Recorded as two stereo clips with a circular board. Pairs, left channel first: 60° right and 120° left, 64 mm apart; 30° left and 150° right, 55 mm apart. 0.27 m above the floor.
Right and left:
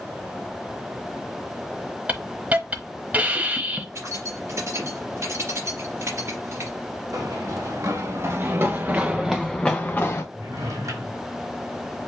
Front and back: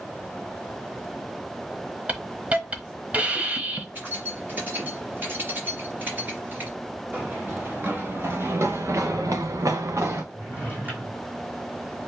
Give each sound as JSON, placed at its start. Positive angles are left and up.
{"t": 2.1, "sound": "a hiss", "azimuth_deg": 165, "distance_m": 1.1}
{"t": 4.0, "sound": "keys jangling", "azimuth_deg": 155, "distance_m": 3.0}
{"t": 7.1, "sound": "running footsteps", "azimuth_deg": 150, "distance_m": 3.0}
{"t": 10.3, "sound": "a drawer", "azimuth_deg": 150, "distance_m": 3.0}